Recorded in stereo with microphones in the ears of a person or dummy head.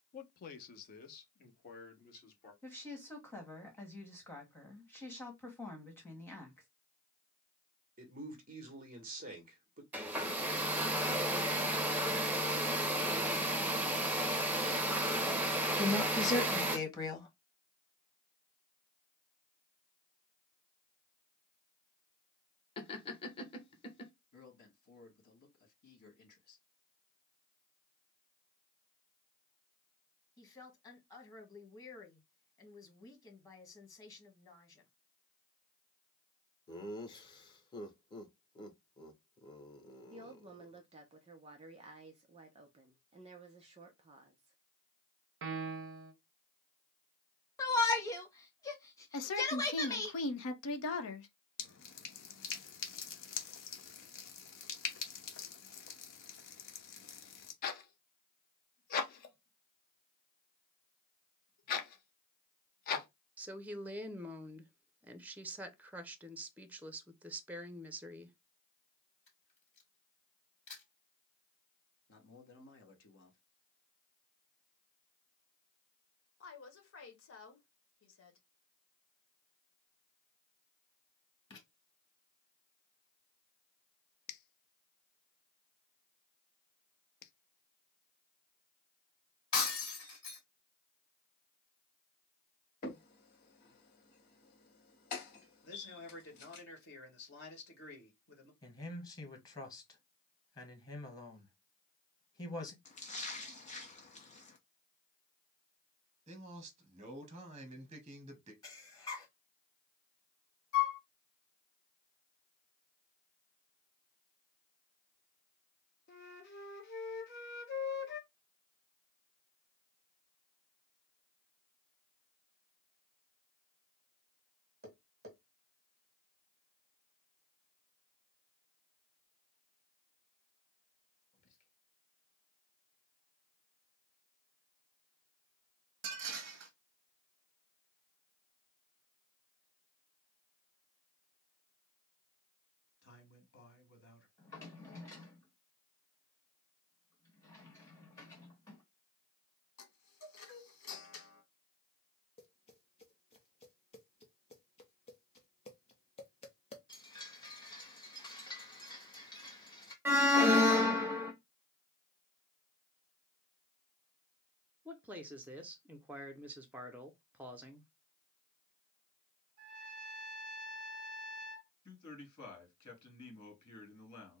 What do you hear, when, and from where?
0.1 s a man speaking: 55° left (ahead or behind), 0.5 m
2.6 s a woman speaking: centre (ahead or behind), 1.3 m
8.0 s a man speaking: 50° right (ahead or behind), 1.3 m
9.9 s a hair dryer: 5° right (ahead or behind), 0.6 m
15.8 s a woman speaking: 25° left (ahead or behind), 1.3 m
22.8 s laughter: 35° left (ahead or behind), 1.1 m
24.3 s a man speaking: 70° left (ahead or behind), 2 m
30.4 s a woman speaking: 25° left (ahead or behind), 1.4 m
36.7 s laughter: 30° left (ahead or behind), 1.0 m
40.1 s a woman speaking: 40° right (ahead or behind), 0.6 m
45.4 s a piano: 65° right (ahead or behind), 0.8 m
47.6 s a shout: 10° left (ahead or behind), 0.7 m
49.1 s a woman speaking: 80° left, 0.9 m
51.6 s dripping: 60° left (ahead or behind), 1.0 m
57.6 s a zipper: 50° left (ahead or behind), 0.8 m
63.4 s a woman speaking: 10° right (ahead or behind), 0.6 m
69.3 s a camera shutter: 50° left (ahead or behind), 2.5 m
72.1 s a man speaking: 65° left (ahead or behind), 1.3 m
76.4 s a woman speaking: 60° left (ahead or behind), 1.0 m
81.5 s writing: 30° left (ahead or behind), 2.5 m
84.3 s a finger snap: 55° left (ahead or behind), 0.7 m
89.5 s breaking glass: 65° left (ahead or behind), 2.5 m
92.8 s a crack: 55° left (ahead or behind), 2 m
95.6 s a man speaking: 65° left (ahead or behind), 1.8 m
98.6 s a man speaking: 25° left (ahead or behind), 1.4 m
102.8 s a splash: 25° left (ahead or behind), 0.5 m
106.3 s a man speaking: 25° right (ahead or behind), 0.8 m
108.6 s breathing: 30° left (ahead or behind), 1.3 m
110.7 s a flute: 65° left (ahead or behind), 0.8 m
116.1 s a flute: 60° left (ahead or behind), 1.4 m
124.8 s tapping: 55° right (ahead or behind), 1.5 m
131.3 s whispering: 45° left (ahead or behind), 1.6 m
136.0 s dishes clattering: 70° right (ahead or behind), 1.0 m
143.0 s a man speaking: 65° left (ahead or behind), 2.5 m
144.4 s a drawer: 10° left (ahead or behind), 1.1 m
149.8 s a chime: 75° left (ahead or behind), 1.6 m
152.4 s tapping: 25° left (ahead or behind), 0.6 m
156.9 s a chime: 15° left (ahead or behind), 0.6 m
160.1 s an alarm: 20° right (ahead or behind), 0.7 m
164.8 s a man speaking: 5° right (ahead or behind), 0.5 m
169.6 s a trumpet: 70° right (ahead or behind), 1.0 m
171.8 s a man speaking: 35° left (ahead or behind), 2.5 m